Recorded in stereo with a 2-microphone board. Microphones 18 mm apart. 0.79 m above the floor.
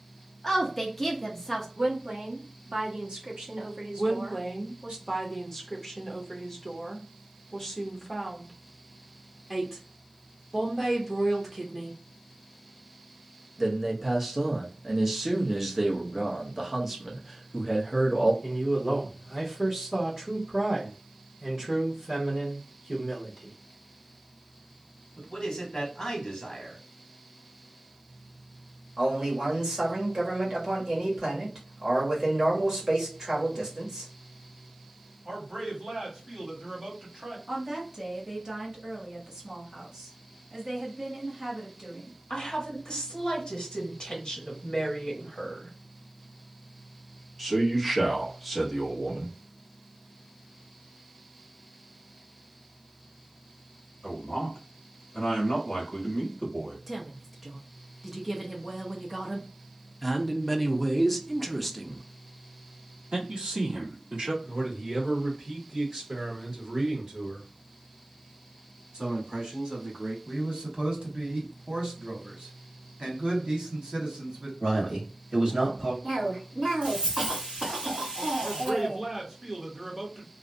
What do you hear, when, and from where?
0.4 s a woman speaking: 20° left (ahead or behind), 0.7 m
1.8 s a woman speaking: 65° right (ahead or behind), 1.1 m
4.0 s a woman speaking: 20° left (ahead or behind), 0.8 m
9.5 s a woman speaking: 5° right (ahead or behind), 0.7 m
13.6 s a man speaking: 10° right (ahead or behind), 0.8 m
18.4 s a man speaking: 40° right (ahead or behind), 0.9 m
25.2 s a man speaking: 45° left (ahead or behind), 1.0 m
29.0 s a man speaking: 45° right (ahead or behind), 1.4 m
35.2 s a man speaking: 55° right (ahead or behind), 1.7 m
37.5 s a woman speaking: 30° right (ahead or behind), 1.2 m
42.3 s a woman speaking: 50° left (ahead or behind), 1.1 m
47.4 s a man speaking: 10° left (ahead or behind), 0.9 m
54.0 s a man speaking: 40° left (ahead or behind), 1.1 m
56.9 s a woman speaking: 5° right (ahead or behind), 0.6 m
60.0 s a man speaking: 5° left (ahead or behind), 0.5 m
63.1 s a man speaking: 70° right (ahead or behind), 1.4 m
64.4 s a man speaking: 30° right (ahead or behind), 1.0 m
68.9 s a man speaking: 55° right (ahead or behind), 1.5 m
70.3 s a man speaking: 50° right (ahead or behind), 1.2 m
74.6 s a man speaking: 50° right (ahead or behind), 1.5 m
76.0 s a cough: 55° right (ahead or behind), 1.8 m
78.4 s a man speaking: 15° right (ahead or behind), 0.8 m